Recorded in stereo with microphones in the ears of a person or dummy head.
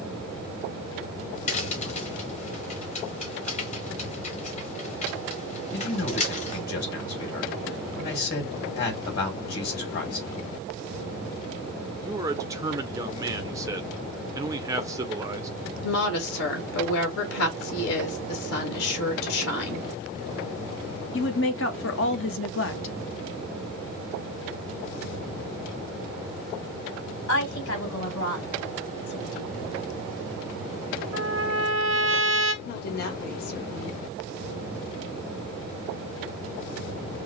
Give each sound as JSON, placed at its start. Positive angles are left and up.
{"t": 1.5, "sound": "a crack", "side_deg": 40, "distance_m": 1.2}
{"t": 5.7, "sound": "a man speaking", "side_deg": 65, "distance_m": 4.0}
{"t": 12.0, "sound": "a man speaking", "side_deg": -10, "distance_m": 0.6}
{"t": 15.8, "sound": "a woman speaking", "side_deg": 85, "distance_m": 1.4}
{"t": 21.1, "sound": "a woman speaking", "side_deg": 65, "distance_m": 1.0}
{"t": 27.3, "sound": "a woman speaking", "side_deg": 70, "distance_m": 4.0}
{"t": 31.1, "sound": "a trumpet", "side_deg": -80, "distance_m": 1.7}
{"t": 32.6, "sound": "a woman speaking", "side_deg": 55, "distance_m": 1.6}